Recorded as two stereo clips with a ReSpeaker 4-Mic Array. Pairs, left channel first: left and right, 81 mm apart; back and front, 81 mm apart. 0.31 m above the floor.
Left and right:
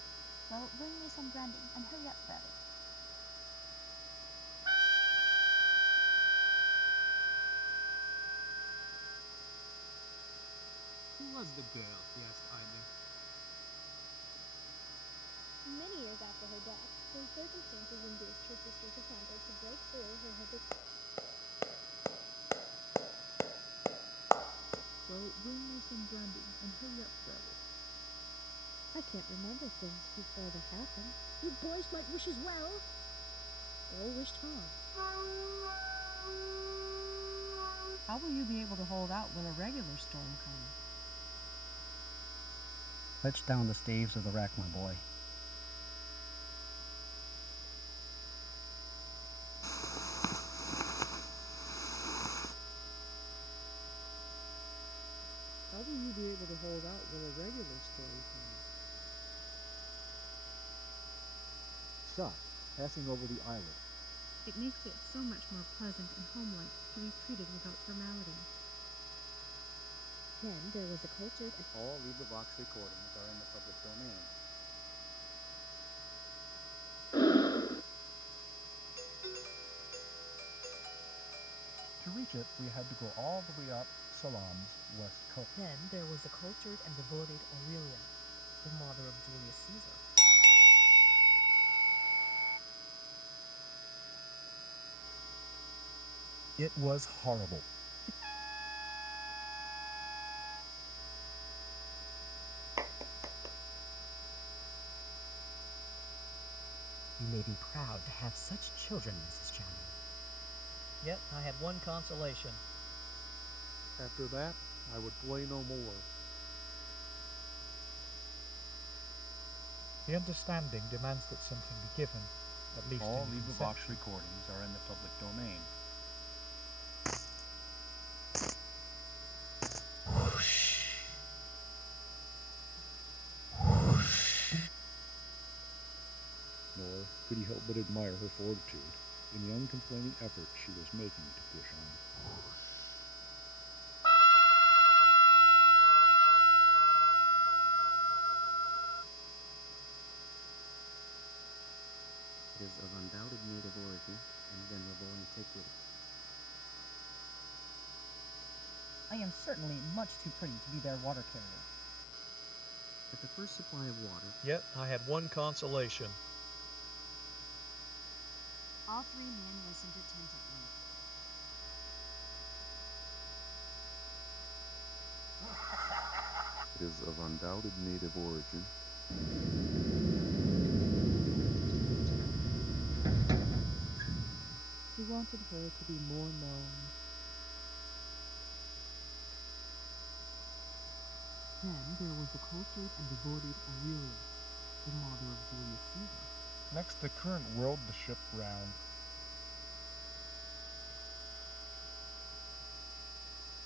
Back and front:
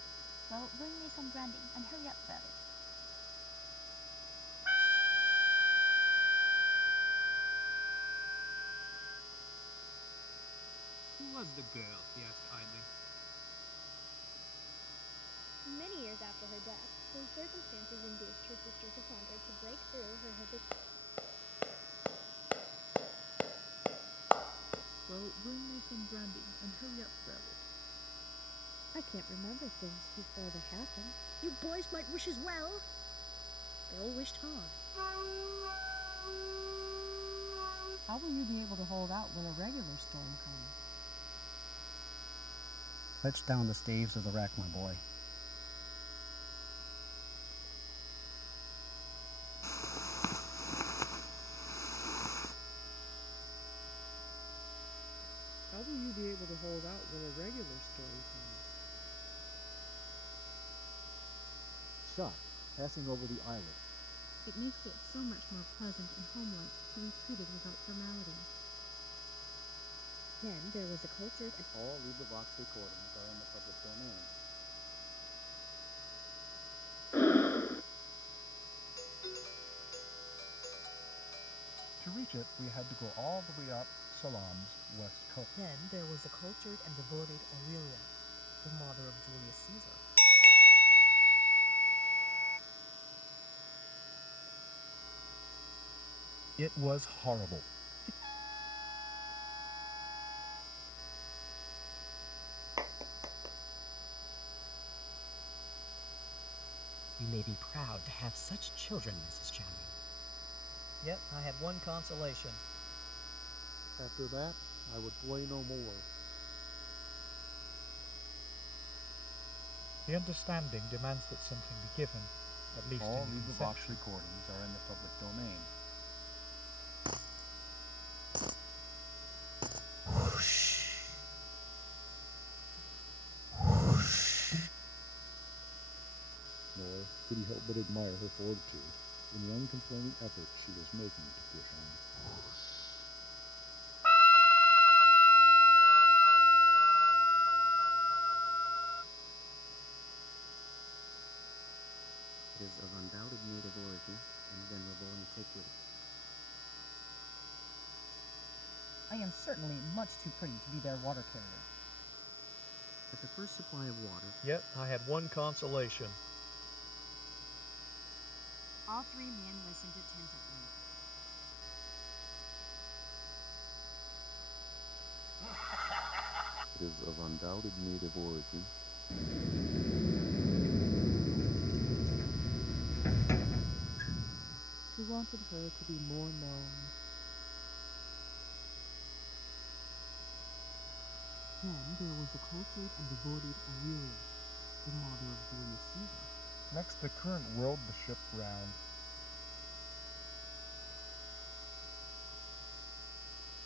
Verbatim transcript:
Well, bring me some brandy, and hurry up about it. Who was the girl? He asked idly. Many years after her death, her circumstances induced her sister Cassandra to break through her habitual... Well, bring me some brandy, and hurry up about it. I can't remember things before they happen. You boys might wish as well. They all wished hard. How will you be able to hold out when a regular storm comes? Let's down the staves of the wreck, my boy. How will you be able to hold out when a regular storm comes? Shot, passing over the islet. It makes it so much more pleasant and homelike to be treated without formality. Then there was a cultured and... All LibriVox recordings are in the public domain. To reach it, we had to go all the way up Salam's west coast. Then there was the cultured and devoted Aurelia, the mother of Julius Caesar. It was horrible. You may be proud to have such children, Missus Channing. Yet I had one consolation. After that, I would play no more. The understanding demands that something be given, at least all in the LibriVox recordings are in the public domain. Nor could he help but admire her fortitude in the uncomplaining effort she was making to push on. It is of undoubted native origin and venerable antiquity. I am certainly much too pretty to be their water carrier. At the first supply of water... Yet I had one consolation. All three men listened attentively. It is of undoubted native origin. He wanted her to be more known. Then there was the cultured and devoted Aurelia, the mother of Julius Caesar. Next, the current whirled the ship round.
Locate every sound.
0.5 s a woman speaking: 60° left
4.7 s a trumpet: 65° right
11.2 s a man speaking: 65° right
15.7 s a woman speaking: 70° right
20.7 s a clap: 120° left
25.1 s a woman speaking: 70° left
28.9 s a woman speaking: 125° left
31.4 s a woman speaking: 90° left
34.9 s a flute: 50° right
38.1 s a woman speaking: 10° left
43.2 s a man speaking: 35° left
49.6 s a whoosh: 135° left
55.7 s a woman speaking: 120° left
62.1 s a man speaking: 45° right
64.5 s a woman speaking: 150° right
70.4 s a woman speaking: 55° right
71.7 s a man speaking: 5° left
77.1 s breathing: 120° left
79.0 s a doorbell: 145° right
82.0 s a man speaking: 125° right
85.6 s a woman speaking: 40° left
90.2 s a bell: 115° right
96.6 s a man speaking: 60° right
98.2 s a trumpet: 20° right
102.8 s a clap: 40° right
107.2 s a woman speaking: 100° left
111.0 s a man speaking: 35° right
114.0 s a man speaking: 10° right
120.1 s a man speaking: 50° right
123.0 s a man speaking: 10° right
127.0 s a dropped coin: straight ahead
130.1 s a whoosh: 35° left
136.8 s a man speaking: 15° left
142.1 s a whoosh: 145° left
144.0 s a trumpet: 110° left
152.6 s a man speaking: 45° left
159.1 s a man speaking: 140° left
163.1 s a man speaking: 130° left
164.4 s a man speaking: 170° right
168.9 s a woman speaking: 60° left
175.4 s laughter: 90° right
176.8 s a man speaking: 5° left
179.1 s a sliding door: 125° right
184.9 s a woman speaking: 115° right
191.6 s a woman speaking: 155° left
196.7 s a man speaking: 175° right